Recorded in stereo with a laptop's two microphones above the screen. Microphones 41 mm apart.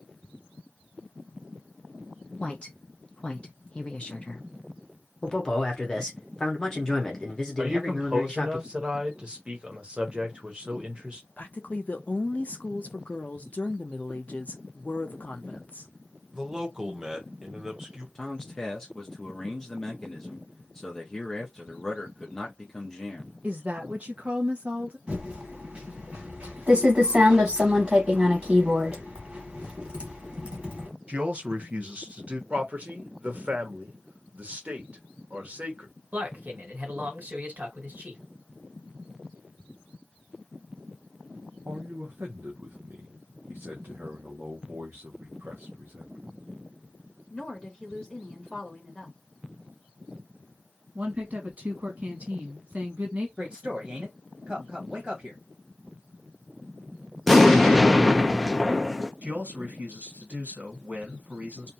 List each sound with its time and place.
2.4 s a woman speaking: 30° left (ahead or behind), 0.5 m
5.2 s a man speaking: 20° left (ahead or behind), 0.8 m
7.6 s a man speaking: 25° right (ahead or behind), 0.7 m
11.4 s a woman speaking: 40° left (ahead or behind), 0.7 m
16.3 s a man speaking: 15° right (ahead or behind), 0.8 m
18.1 s a man speaking: 15° left (ahead or behind), 0.7 m
23.4 s a woman speaking: 40° right (ahead or behind), 0.6 m
25.1 s typing on a keyboard: 30° right (ahead or behind), 1.0 m
31.1 s a man speaking: 35° right (ahead or behind), 0.7 m
32.5 s a man speaking: 40° right (ahead or behind), 1.1 m
36.1 s a man speaking: 55° right (ahead or behind), 1.5 m
41.6 s a man speaking: 60° right (ahead or behind), 0.6 m
47.3 s a woman speaking: 20° left (ahead or behind), 0.9 m
51.0 s a woman speaking: 45° right (ahead or behind), 1.8 m
53.4 s a man speaking: 30° right (ahead or behind), 0.9 m
57.3 s an explosion: 5° left (ahead or behind), 0.6 m
59.2 s a man speaking: 45° right (ahead or behind), 1.6 m